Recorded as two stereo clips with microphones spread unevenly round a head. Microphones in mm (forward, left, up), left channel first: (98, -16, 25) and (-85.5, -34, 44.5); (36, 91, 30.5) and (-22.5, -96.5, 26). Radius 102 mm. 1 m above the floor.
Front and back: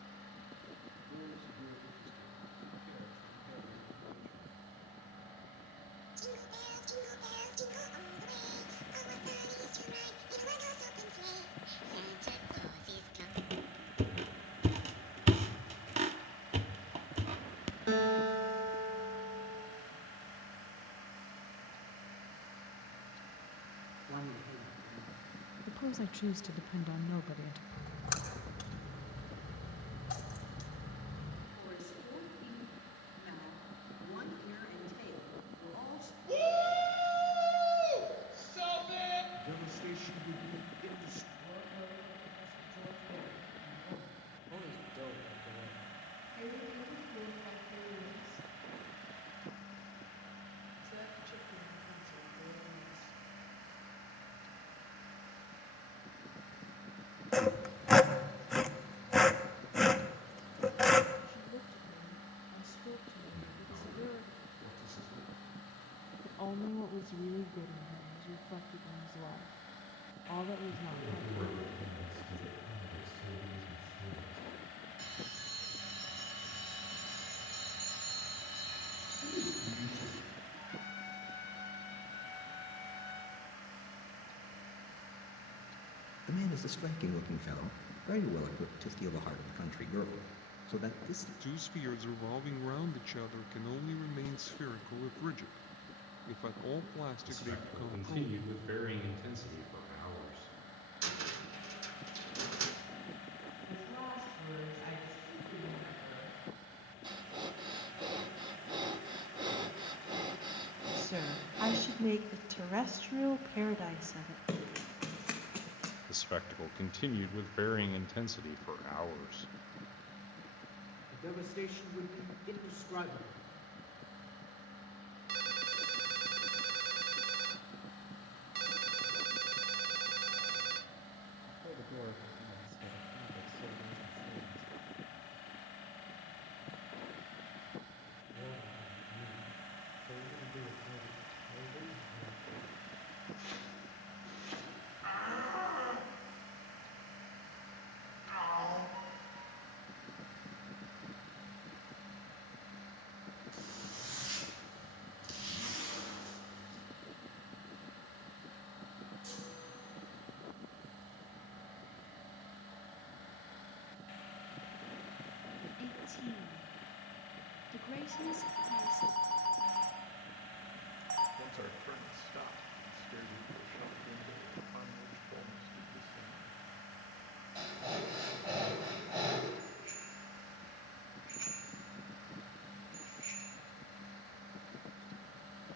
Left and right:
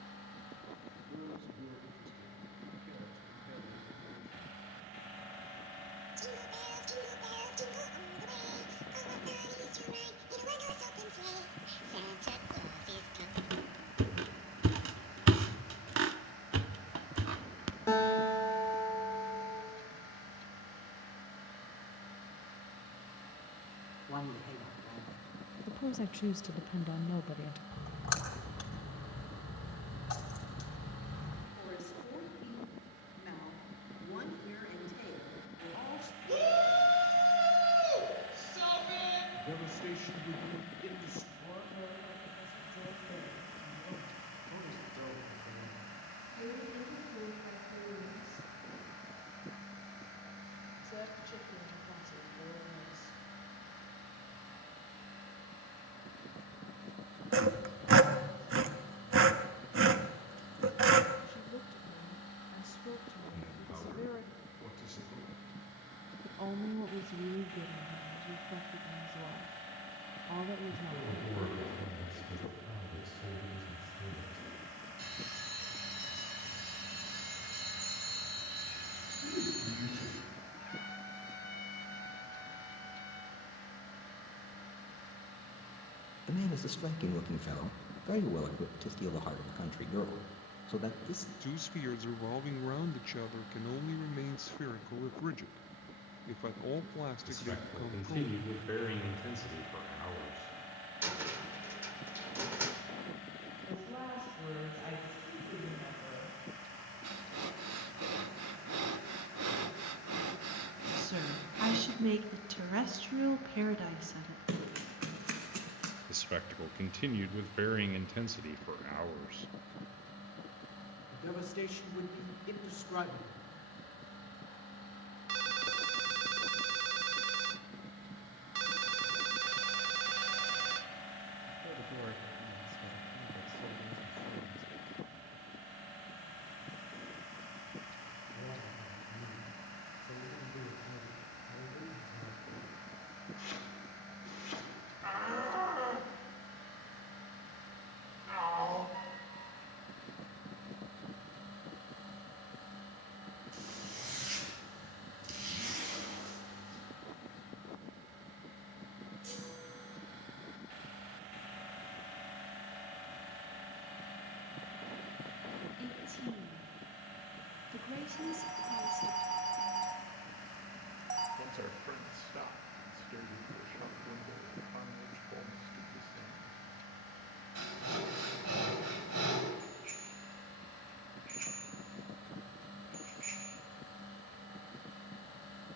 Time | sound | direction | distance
1.1 | a man speaking | 150° right | 2.5 m
6.2 | singing | 155° right | 1.0 m
12.3 | a squeak | 125° right | 0.7 m
17.9 | a guitar | 150° left | 3 m
24.1 | a man speaking | 140° left | 1.8 m
25.7 | a woman speaking | 20° left | 0.7 m
27.7 | a splash | 55° left | 2.5 m
31.6 | a woman speaking | 35° left | 3 m
36.3 | a shout | 130° right | 5 m
39.3 | a man speaking | 150° left | 2 m
41.4 | a man speaking | 140° left | 6.5 m
44.5 | a man speaking | 105° right | 3.5 m
46.4 | a woman speaking | 125° right | 6.5 m
50.8 | a woman speaking | 145° left | 3.5 m
57.3 | sawing | 85° right | 1.1 m
61.3 | a woman speaking | 45° left | 1.4 m
63.3 | a man speaking | 165° left | 4.5 m
66.2 | a woman speaking | 55° right | 0.9 m
70.7 | a man speaking | 160° left | 6 m
75.0 | a bell | 150° right | 4 m
79.2 | a man speaking | 105° right | 6 m
80.6 | a trumpet | 120° left | 5 m
86.3 | a man speaking | 15° left | 1.5 m
91.4 | a man speaking | 30° left | 0.5 m
97.3 | a man speaking | 150° left | 2.5 m
101.0 | a cupboard door | 175° left | 1.1 m
103.7 | a woman speaking | 175° left | 5.5 m
107.0 | breathing | 105° right | 1.0 m
111.0 | a woman speaking | 95° right | 1.5 m
114.5 | running footsteps | 80° right | 3 m
116.1 | a man speaking | 60° right | 0.8 m
121.1 | a man speaking | 85° left | 3 m
125.3 | a ringtone | 140° right | 0.6 m
131.5 | a man speaking | 130° right | 2.5 m
138.3 | a man speaking | 90° left | 3 m
143.4 | chopping | 125° left | 4 m
145.0 | a shout | 175° left | 3 m
148.9 | a piano | 120° right | 10 m
153.5 | a zipper | 160° right | 5.5 m
159.2 | a chime | 170° right | 5.5 m
165.8 | a woman speaking | 45° right | 1.8 m
168.1 | a phone ringing | 160° right | 1.3 m
171.4 | a man speaking | 145° right | 1.7 m
177.6 | breathing | 110° right | 6 m
179.6 | a bicycle bell | 160° right | 4.5 m